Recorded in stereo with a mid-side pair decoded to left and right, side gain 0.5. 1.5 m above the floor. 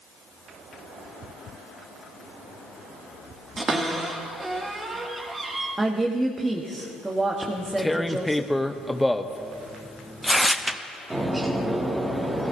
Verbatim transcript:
I give you peace, the watchman said. Tearing paper above.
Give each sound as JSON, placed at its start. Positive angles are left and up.
{"t": 3.6, "sound": "a cupboard door", "azimuth_deg": -30, "distance_m": 2.5}
{"t": 5.8, "sound": "a woman speaking", "azimuth_deg": -20, "distance_m": 1.2}
{"t": 7.4, "sound": "tearing paper", "azimuth_deg": 5, "distance_m": 0.6}
{"t": 11.1, "sound": "a bird", "azimuth_deg": -15, "distance_m": 2.0}